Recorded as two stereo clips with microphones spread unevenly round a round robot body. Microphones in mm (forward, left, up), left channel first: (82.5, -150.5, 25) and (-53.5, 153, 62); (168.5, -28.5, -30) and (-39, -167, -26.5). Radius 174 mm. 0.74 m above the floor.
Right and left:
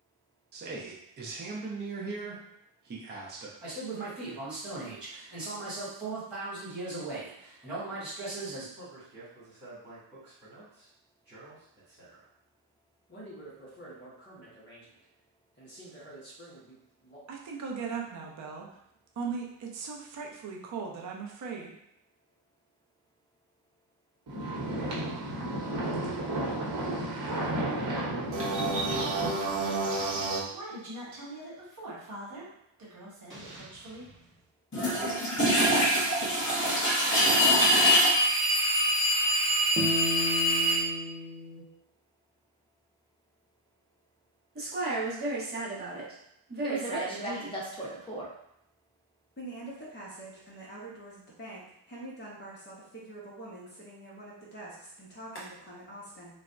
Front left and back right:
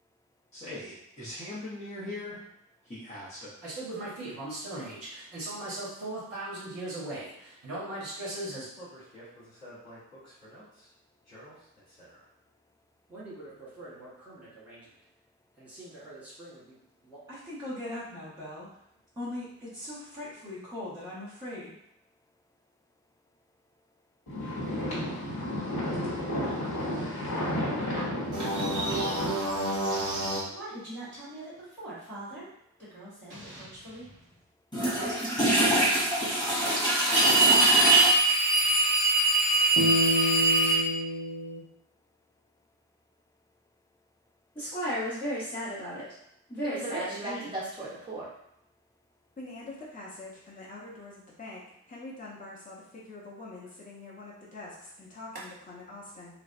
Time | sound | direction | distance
0.5 | a man speaking | 70° left | 0.5 m
3.6 | a man speaking | 155° right | 1.3 m
8.8 | a man speaking | 35° left | 1.4 m
13.1 | a man speaking | 65° right | 1.2 m
17.3 | a woman speaking | 140° left | 0.6 m
24.3 | snoring | 65° left | 0.8 m
28.3 | a bird | 170° left | 0.6 m
30.5 | a woman speaking | 115° left | 1.3 m
33.3 | an explosion | 150° right | 1.5 m
34.7 | a toilet flushing | 35° right | 1.4 m
37.1 | a phone ringing | 35° left | 1.3 m
39.8 | a guitar | 155° right | 0.7 m
44.5 | a woman speaking | 80° left | 0.8 m
46.6 | a woman speaking | 100° right | 0.6 m
49.4 | a woman speaking | 20° right | 0.6 m
55.4 | boiling | 100° right | 0.9 m